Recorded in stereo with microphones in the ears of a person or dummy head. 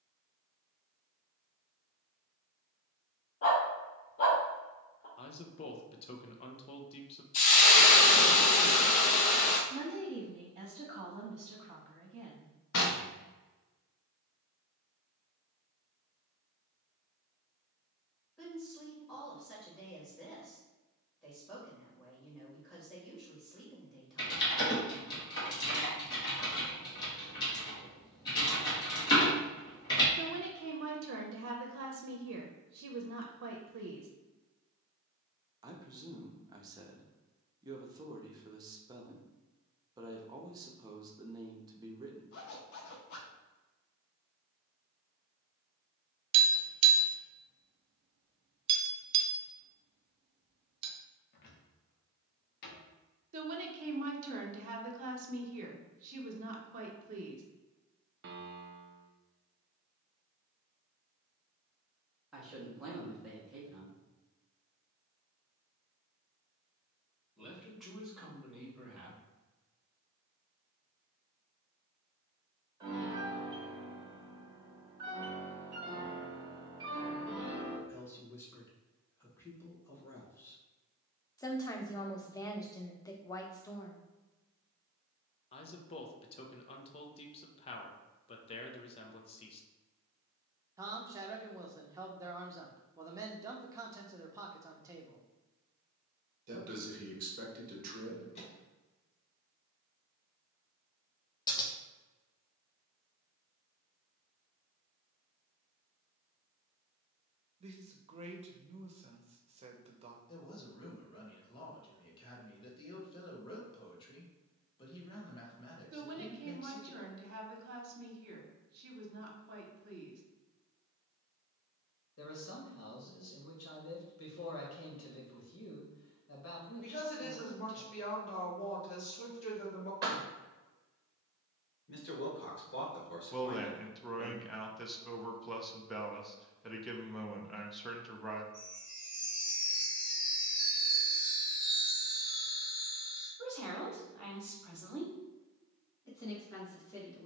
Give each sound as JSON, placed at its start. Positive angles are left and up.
{"t": 3.4, "sound": "a dog barking", "side_deg": 40, "distance_m": 1.0}
{"t": 5.2, "sound": "a man speaking", "side_deg": 35, "distance_m": 0.5}
{"t": 7.3, "sound": "frying", "side_deg": 40, "distance_m": 0.5}
{"t": 9.7, "sound": "a woman speaking", "side_deg": -30, "distance_m": 0.8}
{"t": 12.7, "sound": "knocking", "side_deg": 70, "distance_m": 0.8}
{"t": 18.4, "sound": "a woman speaking", "side_deg": 5, "distance_m": 1.9}
{"t": 24.2, "sound": "typing on a keyboard", "side_deg": 20, "distance_m": 1.7}
{"t": 30.2, "sound": "a woman speaking", "side_deg": -85, "distance_m": 0.7}
{"t": 35.6, "sound": "a man speaking", "side_deg": -15, "distance_m": 0.6}
{"t": 42.3, "sound": "a zipper", "side_deg": 50, "distance_m": 0.7}
{"t": 46.3, "sound": "tapping", "side_deg": -30, "distance_m": 0.6}
{"t": 51.3, "sound": "a cupboard door", "side_deg": 50, "distance_m": 0.9}
{"t": 53.3, "sound": "a woman speaking", "side_deg": -45, "distance_m": 1.0}
{"t": 58.2, "sound": "a piano", "side_deg": -45, "distance_m": 0.6}
{"t": 62.3, "sound": "a man speaking", "side_deg": 0, "distance_m": 1.4}
{"t": 67.4, "sound": "a man speaking", "side_deg": -5, "distance_m": 1.7}
{"t": 72.8, "sound": "a piano", "side_deg": -25, "distance_m": 1.3}
{"t": 77.9, "sound": "a man speaking", "side_deg": 15, "distance_m": 1.3}
{"t": 81.4, "sound": "a woman speaking", "side_deg": 25, "distance_m": 0.6}
{"t": 85.5, "sound": "a man speaking", "side_deg": 35, "distance_m": 0.6}
{"t": 90.8, "sound": "a man speaking", "side_deg": -10, "distance_m": 0.5}
{"t": 96.5, "sound": "a man speaking", "side_deg": -45, "distance_m": 1.2}
{"t": 98.3, "sound": "a microwave", "side_deg": 35, "distance_m": 1.3}
{"t": 101.5, "sound": "scissors", "side_deg": 25, "distance_m": 0.7}
{"t": 107.6, "sound": "a man speaking", "side_deg": -30, "distance_m": 0.6}
{"t": 110.3, "sound": "a man speaking", "side_deg": 30, "distance_m": 1.2}
{"t": 115.9, "sound": "a woman speaking", "side_deg": -55, "distance_m": 1.4}
{"t": 122.2, "sound": "a man speaking", "side_deg": 85, "distance_m": 1.4}
{"t": 126.8, "sound": "a woman speaking", "side_deg": 40, "distance_m": 1.8}
{"t": 130.0, "sound": "a door slam", "side_deg": -25, "distance_m": 0.7}
{"t": 131.9, "sound": "a man speaking", "side_deg": 65, "distance_m": 1.2}
{"t": 133.3, "sound": "a man speaking", "side_deg": 5, "distance_m": 0.5}
{"t": 138.5, "sound": "a chime", "side_deg": 25, "distance_m": 1.8}
{"t": 143.4, "sound": "a woman speaking", "side_deg": -15, "distance_m": 0.9}
{"t": 146.1, "sound": "a woman speaking", "side_deg": 20, "distance_m": 1.3}